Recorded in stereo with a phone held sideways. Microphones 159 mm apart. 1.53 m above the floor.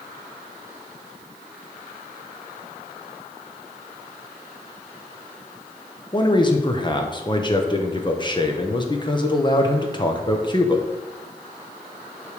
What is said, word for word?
One reason, perhaps, why Jeff didn't give up shaving was because it allowed him to talk about Cuba.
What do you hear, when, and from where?
6.1 s a man speaking: 30° left (ahead or behind), 1.1 m